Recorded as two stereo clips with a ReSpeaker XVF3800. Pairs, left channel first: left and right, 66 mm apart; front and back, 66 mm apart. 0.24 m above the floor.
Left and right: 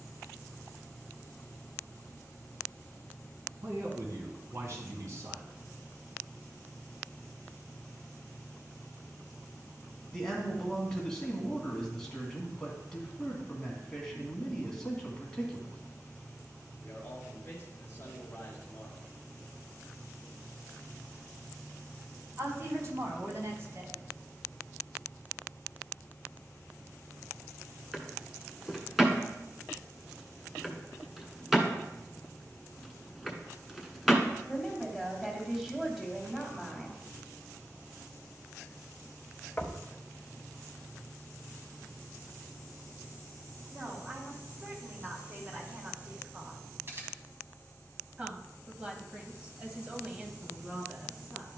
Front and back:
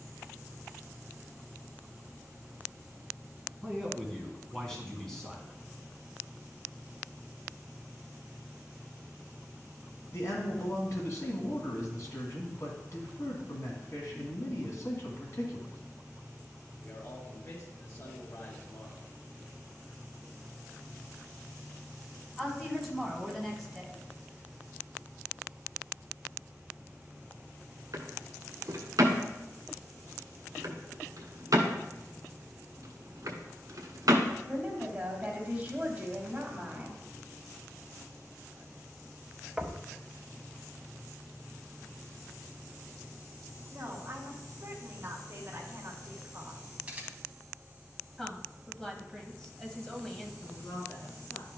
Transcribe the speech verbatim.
Play up with you. Why should you be silent? The animal belonged to the same order as the sturgeon, but differed from that fish in many essential particulars. We are all convinced that the sun will rise tomorrow. I'll see her tomorrow or the next day. Remember, though, that it is your doing, not mine. No, I must certainly not say that I cannot see across. Come, replied the prince, as his only answer was rather a sigh.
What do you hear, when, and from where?
3.6 s a man speaking: 80° right, 2 m
10.1 s a man speaking: 10° left, 2 m
16.8 s a man speaking: 35° left, 3 m
22.4 s a woman speaking: 90° right, 2 m
27.9 s a drawer: 175° right, 1.1 m
34.5 s a woman speaking: 175° right, 1.6 m
39.6 s knocking: 110° left, 0.6 m
43.7 s a woman speaking: 140° right, 2 m
46.9 s a camera shutter: 120° right, 1.2 m
48.2 s a woman speaking: 60° right, 1.2 m
50.4 s a woman speaking: 10° right, 2.5 m